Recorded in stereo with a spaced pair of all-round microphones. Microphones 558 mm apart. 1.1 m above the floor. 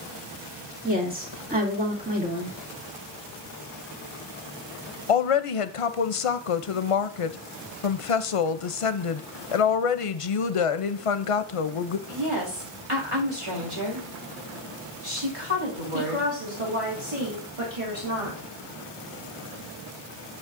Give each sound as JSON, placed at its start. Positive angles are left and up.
{"t": 0.8, "sound": "a woman speaking", "side_deg": -15, "distance_m": 2.5}
{"t": 5.1, "sound": "a woman speaking", "side_deg": 75, "distance_m": 0.6}
{"t": 12.1, "sound": "a woman speaking", "side_deg": -65, "distance_m": 3.0}
{"t": 15.9, "sound": "a woman speaking", "side_deg": -80, "distance_m": 2.0}